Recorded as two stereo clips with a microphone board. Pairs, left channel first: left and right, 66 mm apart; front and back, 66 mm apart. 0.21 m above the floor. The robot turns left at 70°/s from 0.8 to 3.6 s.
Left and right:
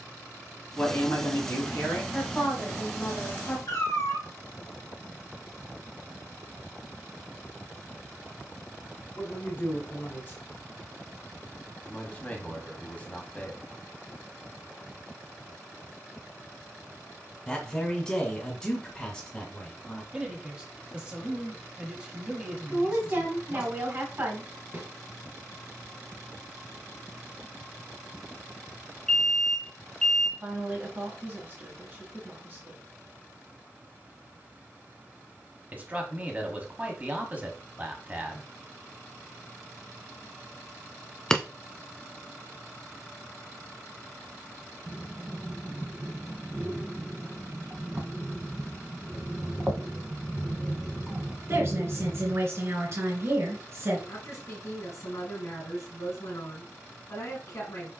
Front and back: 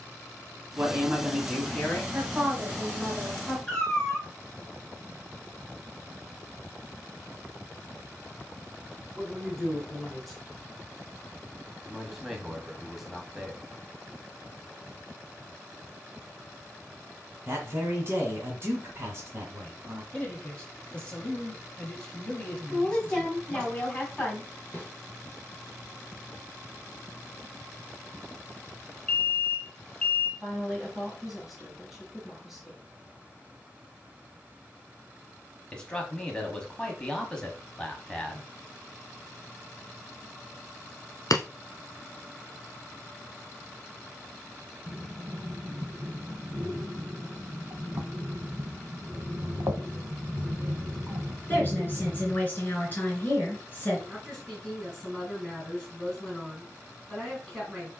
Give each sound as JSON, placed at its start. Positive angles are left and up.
{"t": 0.8, "sound": "a woman speaking", "azimuth_deg": 135, "distance_m": 2.5}
{"t": 2.1, "sound": "a woman speaking", "azimuth_deg": 165, "distance_m": 1.5}
{"t": 3.7, "sound": "a cat meowing", "azimuth_deg": 80, "distance_m": 1.7}
{"t": 9.2, "sound": "a man speaking", "azimuth_deg": 85, "distance_m": 1.8}
{"t": 11.9, "sound": "a man speaking", "azimuth_deg": 100, "distance_m": 1.0}
{"t": 17.5, "sound": "a man speaking", "azimuth_deg": 165, "distance_m": 1.8}
{"t": 20.1, "sound": "a man speaking", "azimuth_deg": -45, "distance_m": 1.0}
{"t": 22.7, "sound": "a woman speaking", "azimuth_deg": -70, "distance_m": 2.0}
{"t": 24.7, "sound": "a snare drum", "azimuth_deg": -50, "distance_m": 2.5}
{"t": 29.1, "sound": "an alarm", "azimuth_deg": 30, "distance_m": 1.0}
{"t": 30.4, "sound": "a woman speaking", "azimuth_deg": -95, "distance_m": 1.9}
{"t": 35.7, "sound": "a man speaking", "azimuth_deg": -60, "distance_m": 1.1}
{"t": 41.3, "sound": "breaking glass", "azimuth_deg": 10, "distance_m": 0.7}
{"t": 44.9, "sound": "breathing", "azimuth_deg": -150, "distance_m": 0.8}
{"t": 51.5, "sound": "a woman speaking", "azimuth_deg": -55, "distance_m": 2.5}
{"t": 54.1, "sound": "a woman speaking", "azimuth_deg": 90, "distance_m": 2.5}